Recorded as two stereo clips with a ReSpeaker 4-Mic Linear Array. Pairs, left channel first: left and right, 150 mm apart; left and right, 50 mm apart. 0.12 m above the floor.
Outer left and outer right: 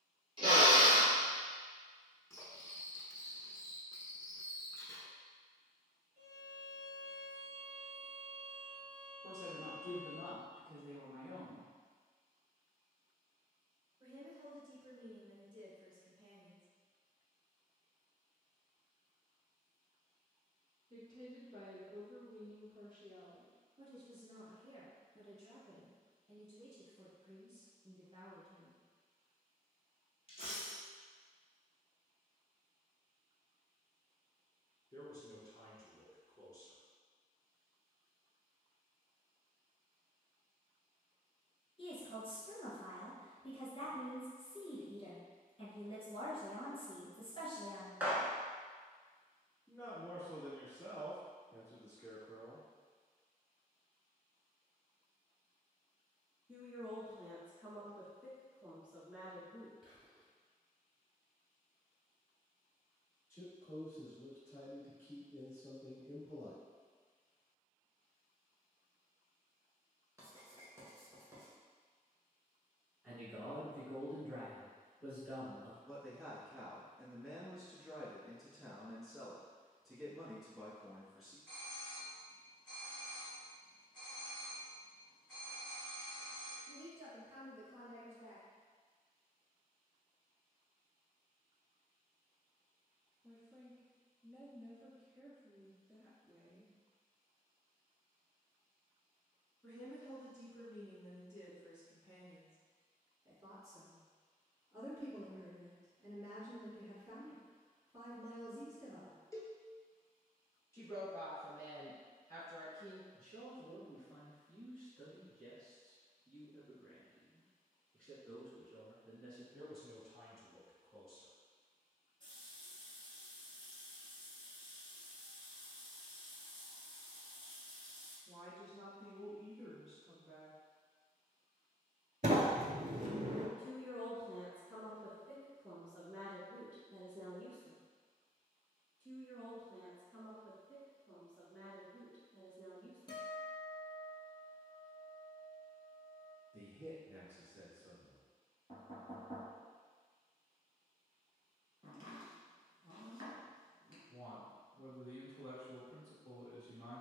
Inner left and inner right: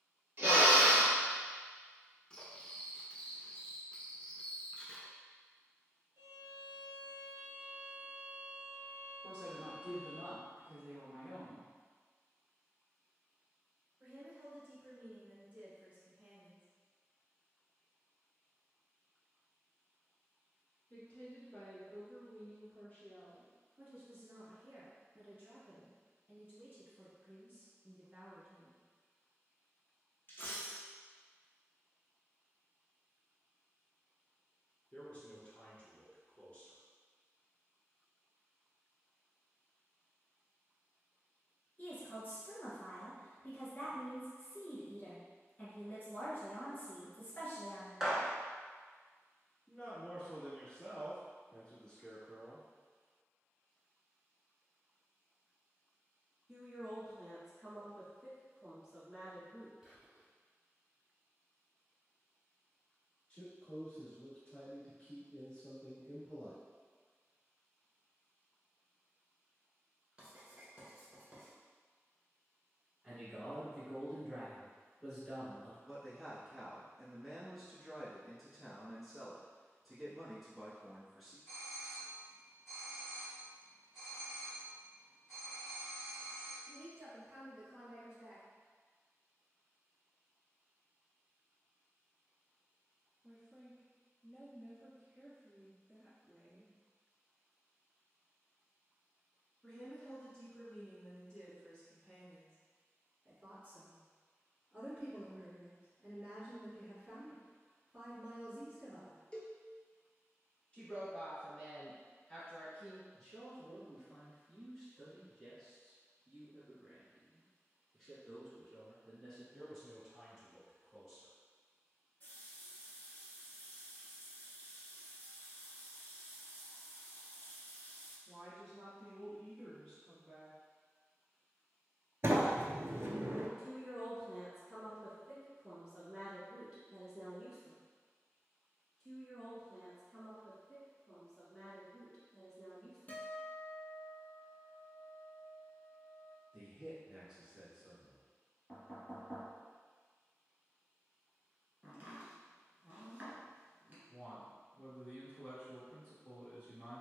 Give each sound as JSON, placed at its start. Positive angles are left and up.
{"t": 0.4, "sound": "a drill", "side_deg": -35, "distance_m": 1.5}
{"t": 2.3, "sound": "cutlery clinking", "side_deg": 20, "distance_m": 0.6}
{"t": 6.2, "sound": "a violin", "side_deg": -50, "distance_m": 1.1}
{"t": 9.2, "sound": "a woman speaking", "side_deg": -20, "distance_m": 1.3}
{"t": 14.0, "sound": "a woman speaking", "side_deg": -30, "distance_m": 1.3}
{"t": 20.9, "sound": "a woman speaking", "side_deg": 30, "distance_m": 1.2}
{"t": 23.8, "sound": "a woman speaking", "side_deg": -35, "distance_m": 2.0}
{"t": 30.3, "sound": "a dropped coin", "side_deg": 40, "distance_m": 1.0}
{"t": 34.9, "sound": "a man speaking", "side_deg": 25, "distance_m": 1.2}
{"t": 41.8, "sound": "a woman speaking", "side_deg": 40, "distance_m": 1.3}
{"t": 48.0, "sound": "a gunshot", "side_deg": -10, "distance_m": 0.8}
{"t": 49.7, "sound": "a man speaking", "side_deg": 15, "distance_m": 1.3}
{"t": 56.5, "sound": "a woman speaking", "side_deg": -10, "distance_m": 1.1}
{"t": 59.8, "sound": "whispering", "side_deg": -5, "distance_m": 1.7}
{"t": 63.3, "sound": "a man speaking", "side_deg": 20, "distance_m": 1.4}
{"t": 70.2, "sound": "writing", "side_deg": -20, "distance_m": 1.3}
{"t": 73.0, "sound": "a man speaking", "side_deg": -5, "distance_m": 1.3}
{"t": 75.9, "sound": "a man speaking", "side_deg": 0, "distance_m": 1.1}
{"t": 81.5, "sound": "a doorbell", "side_deg": 5, "distance_m": 2.0}
{"t": 86.7, "sound": "a woman speaking", "side_deg": -15, "distance_m": 1.6}
{"t": 93.2, "sound": "a woman speaking", "side_deg": -5, "distance_m": 1.6}
{"t": 99.6, "sound": "a woman speaking", "side_deg": 15, "distance_m": 1.3}
{"t": 103.2, "sound": "a woman speaking", "side_deg": -20, "distance_m": 1.9}
{"t": 109.3, "sound": "a cowbell", "side_deg": 20, "distance_m": 0.6}
{"t": 110.7, "sound": "a woman speaking", "side_deg": 20, "distance_m": 1.8}
{"t": 113.1, "sound": "a man speaking", "side_deg": 5, "distance_m": 1.4}
{"t": 119.5, "sound": "a man speaking", "side_deg": -5, "distance_m": 1.8}
{"t": 122.2, "sound": "a running tap", "side_deg": 35, "distance_m": 0.9}
{"t": 128.3, "sound": "a woman speaking", "side_deg": 0, "distance_m": 1.2}
{"t": 132.2, "sound": "a sliding door", "side_deg": -55, "distance_m": 0.5}
{"t": 133.6, "sound": "a woman speaking", "side_deg": -10, "distance_m": 1.1}
{"t": 139.0, "sound": "a woman speaking", "side_deg": 10, "distance_m": 1.2}
{"t": 143.1, "sound": "a guitar", "side_deg": 30, "distance_m": 0.8}
{"t": 146.5, "sound": "a man speaking", "side_deg": -15, "distance_m": 1.2}
{"t": 148.7, "sound": "knocking", "side_deg": 35, "distance_m": 1.5}
{"t": 151.8, "sound": "chopping", "side_deg": -30, "distance_m": 1.3}
{"t": 154.1, "sound": "a man speaking", "side_deg": 15, "distance_m": 1.6}